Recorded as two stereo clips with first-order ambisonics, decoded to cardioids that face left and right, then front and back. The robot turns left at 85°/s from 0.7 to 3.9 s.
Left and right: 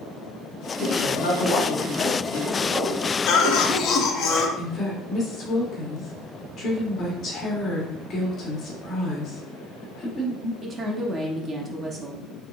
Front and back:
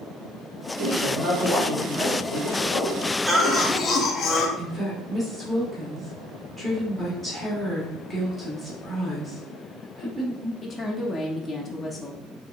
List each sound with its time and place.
0.8 s a man speaking: 155° left, 1.9 m; by 3.1 s 45° right, 1.9 m
3.2 s a cough: 105° left, 0.8 m; by 4.5 s 50° left, 0.8 m
4.6 s a woman speaking: 110° left, 1.2 m
10.6 s a woman speaking: 65° right, 0.6 m